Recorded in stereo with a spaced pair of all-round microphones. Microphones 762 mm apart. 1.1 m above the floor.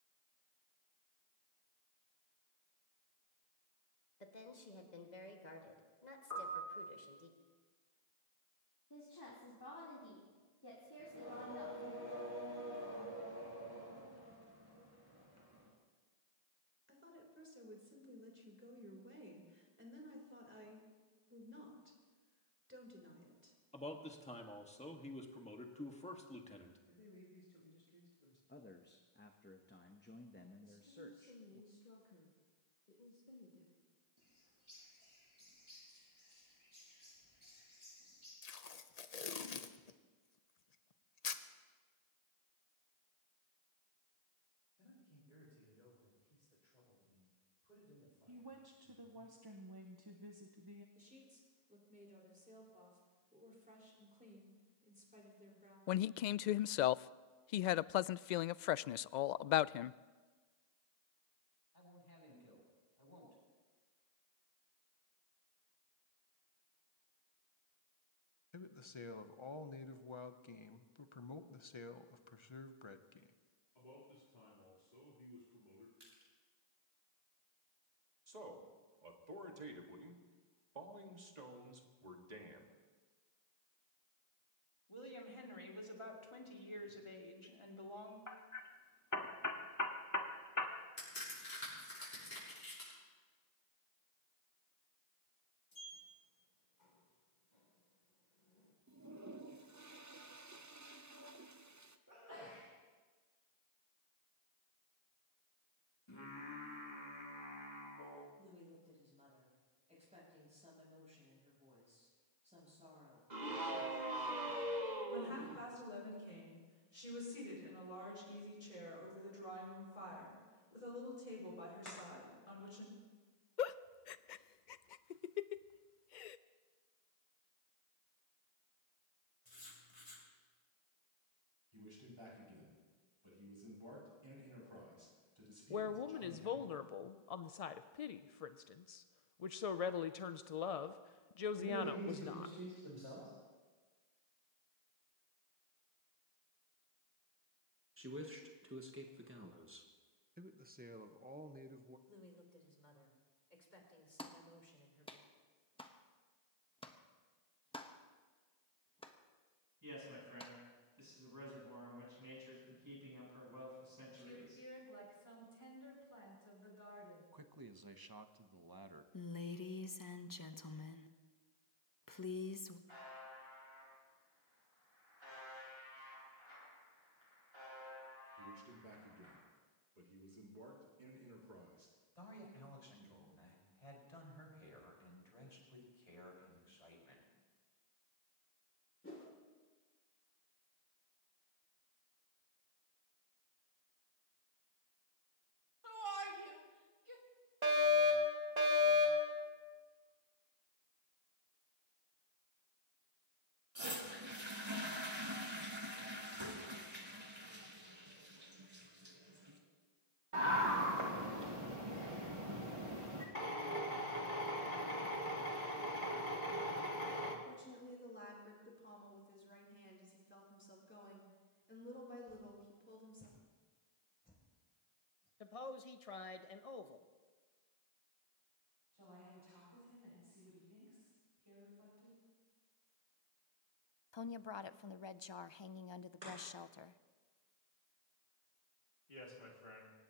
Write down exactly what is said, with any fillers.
But then she had been very guarded, not stiff or prudish indeed. His chest is broad and deep, yet scarcely broad enough. I thought at first I would simply let you go your way, and then I thought I would not. Don't deny it. About this time also, he was promoted to first lieutenant. Others, after a time, joined them in their search. He went to the western wing to visit the... The sheets looked made out of sailcloth, but were fresh and clean, in spite of their brown... When he came to himself, he had a pleasant feeling of freshness all about him. I won't have him killed. I won't. Prohibit the sale of all native wild game, but promote the sale of preserved bred game. About this time also, he was promoted... So, authoritatively, falling stones were damned. William Henry was about twenty years of age and belonged... expecting some emotion in her voice, some sorrow. When half past eleven came, she was seated in a large easy chair over the drawing-room fire, with a little table by her side, on which... An... He wished him back again, but he was embarked in an enterprise to defeat... Where a woman is vulnerable, on the side of pity, for instance... which so readily turns to love, Josiana was not. She wished to escape the gallows. Prohibit the sale of all native... Louis looked at his mother, expecting some emotion in her voice. Yes, my friend. This is a reservoir in which nature has been keeping up her wealth for centuries. She appeared like some tender plant of the garden. Quickly as I shot to the ladder. Ladies and gentlemen, please... He wished him back again, but he was embarked in an enterprise. Darya Alexandrovna had done her hair in drenched with care and excitement. And little by little, he pulled himself. Suppose he tried an oval. Shall I have a talk with him and see what he thinks? Pierre reflected. Tonya brought it from the red jar hanging under the brush shelter. Yes, my friend.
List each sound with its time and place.
4.2 s a woman speaking: 65° left (ahead or behind), 2 m
6.3 s a piano: 20° right (ahead or behind), 3 m
8.9 s a woman speaking: 30° left (ahead or behind), 3.5 m
11.0 s singing: 30° right (ahead or behind), 4 m
16.9 s a woman speaking: 15° right (ahead or behind), 3.5 m
23.7 s a man speaking: 10° left (ahead or behind), 1.6 m
26.9 s a man speaking: 75° left (ahead or behind), 2.5 m
28.5 s a man speaking: 15° left (ahead or behind), 0.9 m
30.6 s a woman speaking: 75° left (ahead or behind), 2.5 m
34.2 s a bird: 40° right (ahead or behind), 8.5 m
38.4 s tape being pulled: 55° left (ahead or behind), 0.9 m
44.8 s a man speaking: 85° left, 4 m
48.3 s a woman speaking: 30° right (ahead or behind), 1.1 m
51.0 s a woman speaking: 10° right (ahead or behind), 4.5 m
55.9 s a man speaking: 70° left (ahead or behind), 0.5 m
61.7 s a man speaking: 85° left, 8 m
68.5 s a man speaking: 40° left (ahead or behind), 0.9 m
73.8 s a man speaking: 75° left (ahead or behind), 3.5 m
76.0 s crushing: 80° right, 4 m
78.3 s a man speaking: 60° right (ahead or behind), 1.9 m
84.9 s a woman speaking: 40° left (ahead or behind), 2.5 m
88.3 s hammering: 25° left (ahead or behind), 1.2 m
91.0 s a crack: 80° left, 7 m
95.7 s a sliding door: 75° left (ahead or behind), 2.5 m
98.9 s a toilet flushing: 25° right (ahead or behind), 0.6 m
102.1 s a sneeze: 25° right (ahead or behind), 4 m
106.1 s singing: 35° left (ahead or behind), 2.5 m
108.4 s a woman speaking: 10° right (ahead or behind), 8.5 m
113.3 s a scream: 65° right (ahead or behind), 1.7 m
115.1 s a woman speaking: 85° left, 6 m
121.8 s chopping: 40° left (ahead or behind), 5 m
123.6 s a giggle: 80° left, 0.7 m
129.4 s writing: 60° left (ahead or behind), 4 m
131.7 s a man speaking: 40° right (ahead or behind), 6.5 m
135.7 s a woman speaking: 55° left (ahead or behind), 0.6 m
141.6 s a man speaking: 40° right (ahead or behind), 3.5 m
148.0 s a man speaking: 15° right (ahead or behind), 1.5 m
150.4 s a man speaking: 10° right (ahead or behind), 1.0 m
152.1 s a woman speaking: 85° left, 4 m
154.2 s a clap: 5° left (ahead or behind), 1.0 m
159.8 s a man speaking: 25° right (ahead or behind), 9.5 m
164.2 s a woman speaking: 25° left (ahead or behind), 7 m
167.3 s a man speaking: 30° right (ahead or behind), 0.8 m
169.1 s a woman speaking: 25° left (ahead or behind), 1.0 m
172.9 s a buzzer: 35° right (ahead or behind), 10 m
178.4 s a man speaking: 85° right, 2 m
182.2 s a man speaking: 55° left (ahead or behind), 5 m
189.0 s a whoosh: 15° left (ahead or behind), 3 m
195.8 s a shout: 40° right (ahead or behind), 3 m
197.6 s a fire alarm: 60° right (ahead or behind), 3 m
203.8 s a toilet flushing: 35° right (ahead or behind), 2 m
210.3 s a scream: 40° right (ahead or behind), 1.8 m
213.3 s a drill: 60° left (ahead or behind), 2.5 m
217.4 s a woman speaking: 15° left (ahead or behind), 3.5 m
222.3 s a whoosh: 10° left (ahead or behind), 3 m
225.4 s a man speaking: 50° left (ahead or behind), 0.9 m
228.9 s a woman speaking: 30° right (ahead or behind), 6 m
234.1 s a woman speaking: 40° left (ahead or behind), 0.5 m
236.2 s chopping: 75° right (ahead or behind), 9 m
239.1 s a man speaking: 75° left (ahead or behind), 2.5 m